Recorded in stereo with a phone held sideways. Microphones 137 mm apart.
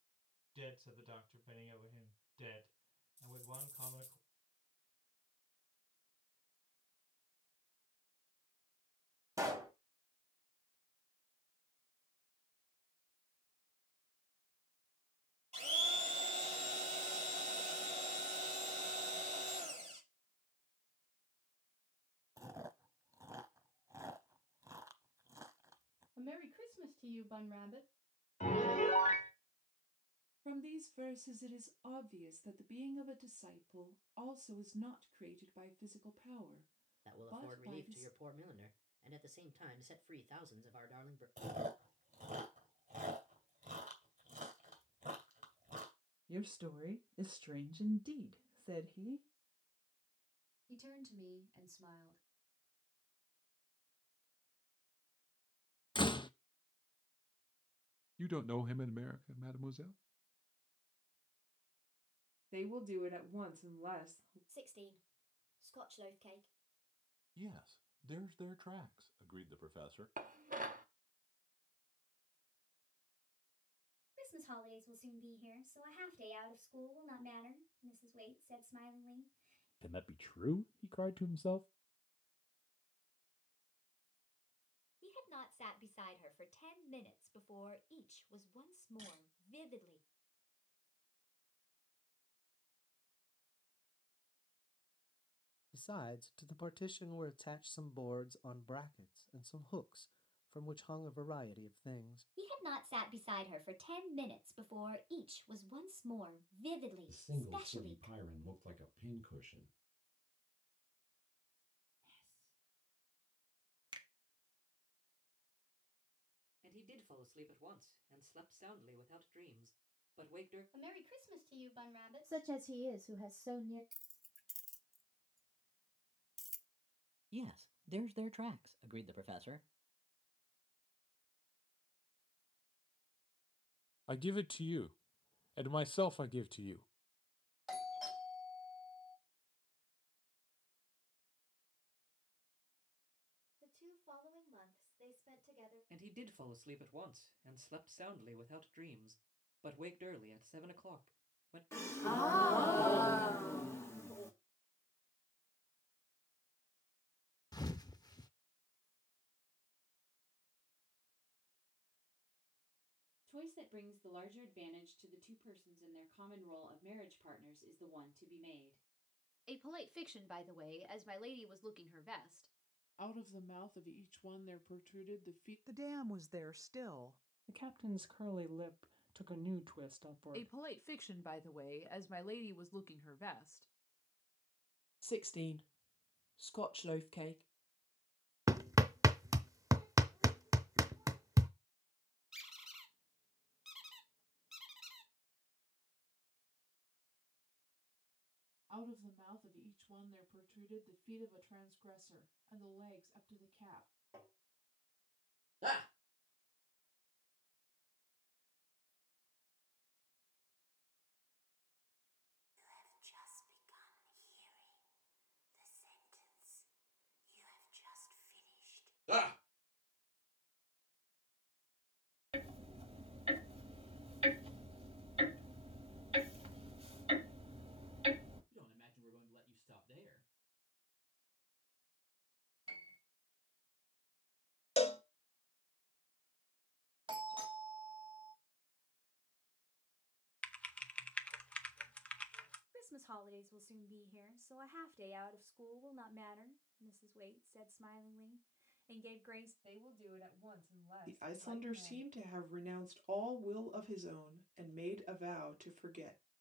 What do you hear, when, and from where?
0.6 s a man speaking: 45° right (ahead or behind), 5.5 m
3.2 s a dropped coin: 55° right (ahead or behind), 3.5 m
9.4 s a pop: 25° right (ahead or behind), 2.0 m
15.5 s a blender: 50° right (ahead or behind), 5.5 m
22.4 s chewing: 20° right (ahead or behind), 0.7 m
26.2 s a woman speaking: 35° right (ahead or behind), 3.5 m
28.4 s a piano: 65° left (ahead or behind), 1.3 m
30.4 s a woman speaking: 60° right (ahead or behind), 1.8 m
37.0 s a man speaking: 60° right (ahead or behind), 2 m
41.4 s chewing: 70° right (ahead or behind), 2 m
46.3 s a woman speaking: 35° right (ahead or behind), 1.2 m
50.7 s a woman speaking: 25° right (ahead or behind), 3.5 m
56.0 s a door slam: 35° left (ahead or behind), 0.5 m
58.2 s a man speaking: 10° right (ahead or behind), 0.7 m
62.5 s a woman speaking: 70° right (ahead or behind), 1.6 m
64.5 s a woman speaking: 50° right (ahead or behind), 2 m
67.4 s a man speaking: 35° right (ahead or behind), 0.8 m
70.2 s dishes clattering: 90° right, 0.9 m
74.2 s a woman speaking: 85° right, 3.5 m
79.8 s a man speaking: 40° left (ahead or behind), 0.5 m
85.0 s a woman speaking: 55° left (ahead or behind), 1.6 m
89.0 s a camera shutter: 55° right (ahead or behind), 5.5 m
95.7 s a man speaking: 35° left (ahead or behind), 0.6 m
102.4 s a woman speaking: 45° right (ahead or behind), 1.9 m
107.1 s a man speaking: 80° right, 3.5 m
112.0 s whispering: 25° right (ahead or behind), 3.5 m
113.9 s a finger snap: 35° right (ahead or behind), 1.0 m
116.6 s a man speaking: 75° right (ahead or behind), 2 m
120.7 s a woman speaking: 40° right (ahead or behind), 4.5 m
122.2 s a woman speaking: 25° right (ahead or behind), 1.2 m
123.9 s keys jangling: centre (ahead or behind), 0.7 m
127.3 s a man speaking: 50° right (ahead or behind), 0.7 m
134.1 s a man speaking: 40° left (ahead or behind), 0.5 m
137.7 s a doorbell: centre (ahead or behind), 2.5 m
143.6 s a woman speaking: 60° right (ahead or behind), 3.5 m
145.9 s a man speaking: 75° right (ahead or behind), 1.4 m
151.7 s a gasp: 20° left (ahead or behind), 2.0 m
157.5 s a thud: 30° left (ahead or behind), 0.6 m
163.3 s a woman speaking: 70° right (ahead or behind), 2 m
169.5 s a woman speaking: 5° right (ahead or behind), 1.7 m
173.0 s a woman speaking: 70° left (ahead or behind), 1.1 m
175.7 s a woman speaking: 25° right (ahead or behind), 0.5 m
177.5 s a woman speaking: 40° right (ahead or behind), 1.1 m
180.3 s a woman speaking: 20° left (ahead or behind), 0.9 m
185.0 s a woman speaking: 45° left (ahead or behind), 1.2 m
188.5 s hammering: 25° right (ahead or behind), 0.6 m
192.3 s a squeak: 5° right (ahead or behind), 1.4 m
198.7 s a woman speaking: 45° right (ahead or behind), 5 m
204.1 s tapping: 25° right (ahead or behind), 3 m
205.6 s a shout: 65° right (ahead or behind), 2.5 m
212.6 s whispering: 20° right (ahead or behind), 0.7 m
219.1 s a shout: 75° right (ahead or behind), 2.5 m
222.3 s ticking: 50° right (ahead or behind), 1.4 m
228.5 s a man speaking: 75° right (ahead or behind), 3.5 m
232.7 s a piano: 45° right (ahead or behind), 5.5 m
234.8 s a cowbell: 50° left (ahead or behind), 0.9 m
237.1 s a doorbell: 35° right (ahead or behind), 1.2 m
240.4 s typing on a keyboard: 10° left (ahead or behind), 0.6 m
242.7 s a woman speaking: 20° right (ahead or behind), 1.6 m
249.6 s a woman speaking: 45° right (ahead or behind), 5.5 m
251.1 s a woman speaking: 70° right (ahead or behind), 2.5 m